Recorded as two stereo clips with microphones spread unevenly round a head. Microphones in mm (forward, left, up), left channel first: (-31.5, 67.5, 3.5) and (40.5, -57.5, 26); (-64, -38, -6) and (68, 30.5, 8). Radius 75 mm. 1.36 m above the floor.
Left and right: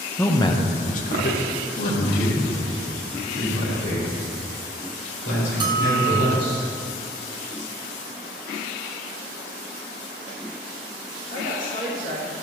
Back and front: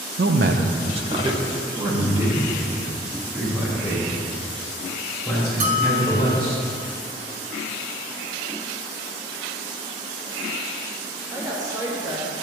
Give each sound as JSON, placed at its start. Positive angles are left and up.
{"t": 0.2, "sound": "a man speaking", "azimuth_deg": 40, "distance_m": 0.7}
{"t": 5.6, "sound": "a bell", "azimuth_deg": -5, "distance_m": 0.8}
{"t": 11.3, "sound": "a woman speaking", "azimuth_deg": 95, "distance_m": 3.0}